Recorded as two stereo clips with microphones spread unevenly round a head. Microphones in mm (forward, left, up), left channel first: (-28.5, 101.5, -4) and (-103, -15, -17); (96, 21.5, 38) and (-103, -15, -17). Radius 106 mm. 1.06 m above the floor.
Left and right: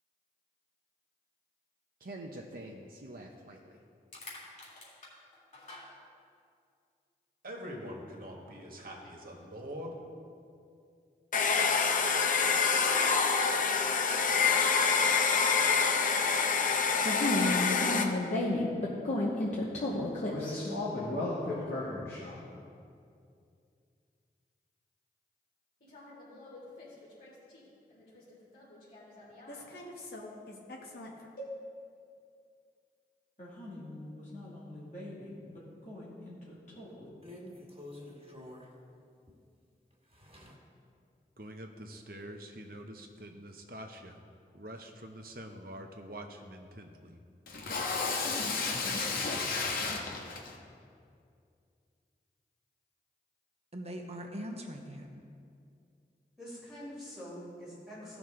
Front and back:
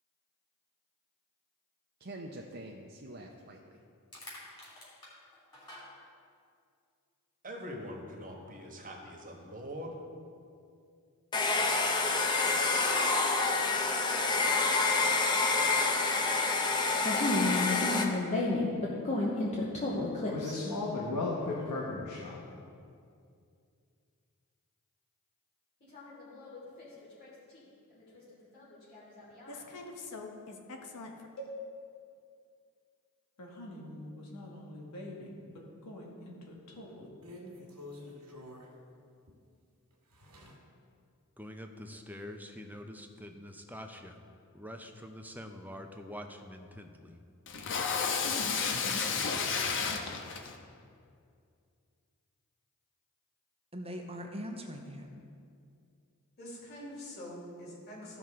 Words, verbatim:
Kinja things, he laughed lightly. Everyone cannot be as happy as a lord. The home was raining, but going into a total eclipse. It was a small but well-equipped gardener shop. He taught her the blow with the fist, which breaks the teeth, and the twist of the thumb, which gathers out the eye. This kind of soap is excellent for... Her honeymoon was not only waning, but going into a total... And he closed a drawer. Going up the stairs, he noticed that Nastasia rushed from the samovar to watch him intently. And they are answering him. This kind of soap is excellent.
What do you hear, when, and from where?
2.0 s a man speaking: 130° right, 0.6 m
4.1 s crushing: 75° left, 3 m
7.4 s a man speaking: 125° right, 1.5 m
11.3 s a hair dryer: 80° left, 0.8 m
17.1 s a woman speaking: 75° left, 1.0 m
20.3 s a man speaking: 10° left, 1.3 m
25.8 s a woman speaking: 55° left, 3 m
29.5 s a woman speaking: 30° left, 1.2 m
31.4 s a cowbell: 20° left, 2.5 m
33.4 s a woman speaking: straight ahead, 2 m
37.2 s a drawer: 165° right, 1.9 m
41.4 s a man speaking: 90° right, 0.6 m
47.5 s tape being pulled: 30° left, 0.8 m
53.7 s a woman speaking: 135° right, 0.9 m
56.4 s a woman speaking: 35° right, 3.5 m